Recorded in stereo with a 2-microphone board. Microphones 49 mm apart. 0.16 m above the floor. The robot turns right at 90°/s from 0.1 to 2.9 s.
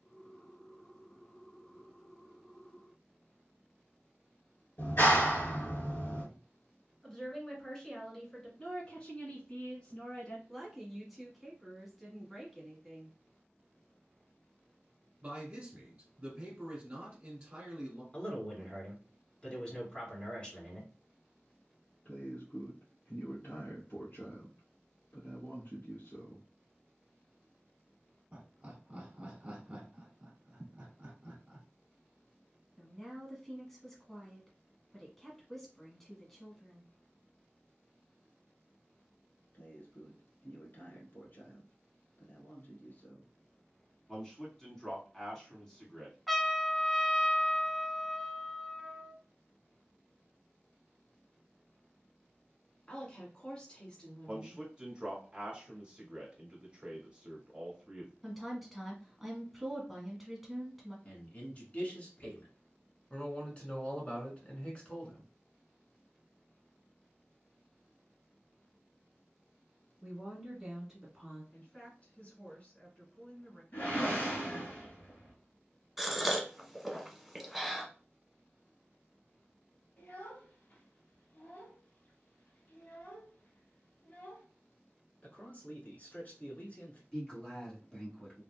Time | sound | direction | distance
4.8 | a clap | 55° left (ahead or behind) | 2.5 m
7.0 | a woman speaking | 10° left (ahead or behind) | 1.4 m
8.6 | a woman speaking | 25° left (ahead or behind) | 1.7 m
10.5 | a woman speaking | centre (ahead or behind) | 1.1 m
15.2 | a man speaking | 25° right (ahead or behind) | 1.4 m
18.1 | a man speaking | 25° left (ahead or behind) | 1.7 m
22.1 | a man speaking | 50° left (ahead or behind) | 1.8 m
28.3 | laughter | 20° right (ahead or behind) | 1.4 m
32.8 | a woman speaking | 5° left (ahead or behind) | 1.1 m
39.5 | a man speaking | 50° left (ahead or behind) | 1.9 m
44.1 | a man speaking | 15° left (ahead or behind) | 1.4 m
46.3 | a trumpet | 5° left (ahead or behind) | 0.5 m
52.9 | a woman speaking | 25° left (ahead or behind) | 1.4 m
54.3 | a man speaking | 20° right (ahead or behind) | 1.3 m
58.2 | a woman speaking | centre (ahead or behind) | 1.1 m
61.0 | a man speaking | 35° left (ahead or behind) | 1.2 m
63.1 | a man speaking | 25° left (ahead or behind) | 1.5 m
70.0 | a woman speaking | 5° right (ahead or behind) | 1.5 m
71.5 | a woman speaking | 35° left (ahead or behind) | 1.9 m
73.7 | a whoosh | 40° left (ahead or behind) | 2 m
76.0 | a gasp | centre (ahead or behind) | 0.7 m
80.0 | a child speaking | 50° left (ahead or behind) | 2.0 m
85.2 | a man speaking | 40° left (ahead or behind) | 1.4 m
87.1 | a man speaking | 20° left (ahead or behind) | 1.2 m